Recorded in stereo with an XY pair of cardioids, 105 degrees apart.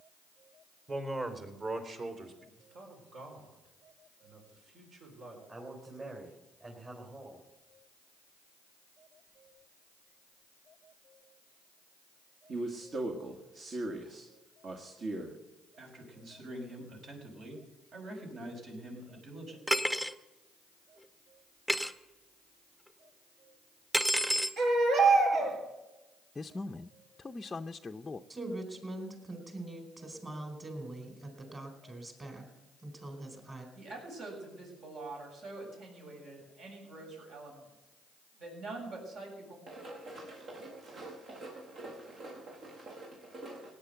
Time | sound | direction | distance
0.9 | a man speaking | 35° right | 3.5 m
2.6 | a man speaking | 65° right | 4.5 m
5.5 | a man speaking | 35° right | 4 m
12.5 | a man speaking | 45° right | 1.9 m
15.8 | a man speaking | 60° right | 6 m
19.7 | cutlery clinking | 5° right | 0.9 m
24.6 | a baby crying | 70° right | 9 m
26.4 | a man speaking | 25° left | 0.6 m
28.3 | a woman speaking | 25° right | 4.5 m
33.8 | a woman speaking | 65° right | 7 m
39.7 | running footsteps | 65° right | 5 m